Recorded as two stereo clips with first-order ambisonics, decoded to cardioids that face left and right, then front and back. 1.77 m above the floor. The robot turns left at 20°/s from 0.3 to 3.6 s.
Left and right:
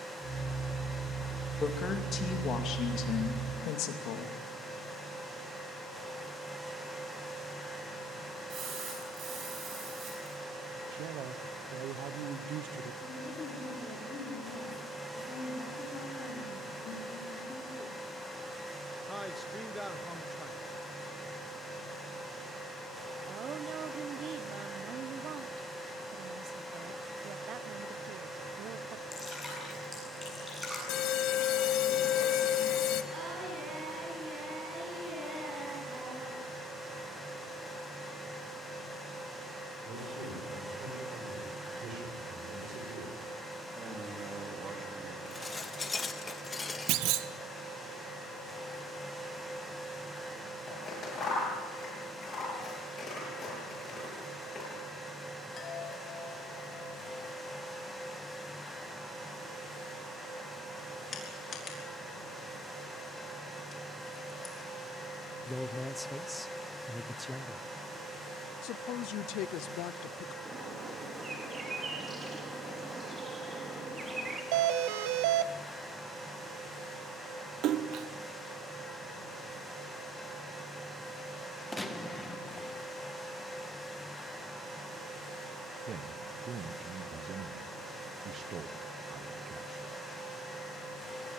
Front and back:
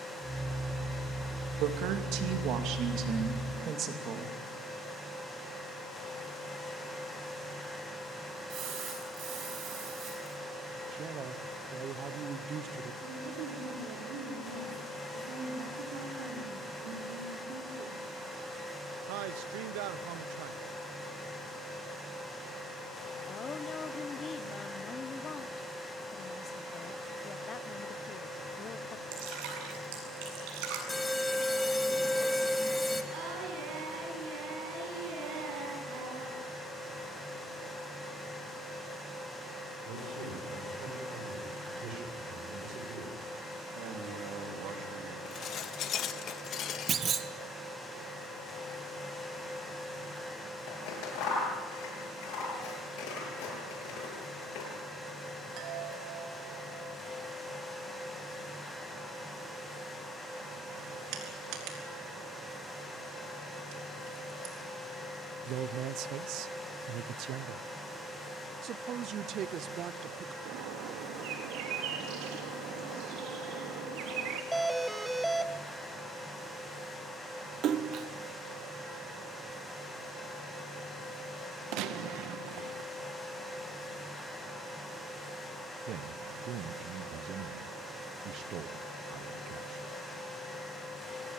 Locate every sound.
1.6 s a woman speaking: 165° left, 2.5 m; by 4.3 s 125° left, 2.5 m
8.5 s a splash: 140° right, 8.5 m
10.9 s a man speaking: 125° right, 1.1 m
13.0 s a woman speaking: 160° left, 5 m
19.1 s a man speaking: straight behind, 1.0 m
23.3 s a woman speaking: 55° right, 0.7 m
29.1 s dripping: 175° left, 8.5 m
30.9 s an alarm: 80° left, 1.4 m
33.1 s singing: 150° right, 6 m
39.8 s a man speaking: 140° right, 7.5 m
43.8 s a man speaking: 155° right, 4 m
45.2 s dishes clattering: 20° left, 1.1 m
46.9 s a clunk: 115° right, 1.0 m
50.7 s scissors: 20° left, 8 m
55.6 s a chime: 150° left, 1.1 m
61.1 s crushing: 155° left, 4 m
65.5 s a man speaking: 175° left, 0.5 m
68.6 s a woman speaking: 125° left, 0.6 m
70.5 s a bird: 160° right, 2.5 m
74.5 s a doorbell: 95° right, 0.9 m
77.6 s a splash: 130° right, 0.7 m
81.7 s a gunshot: 175° left, 1.1 m
85.9 s a man speaking: 145° right, 0.8 m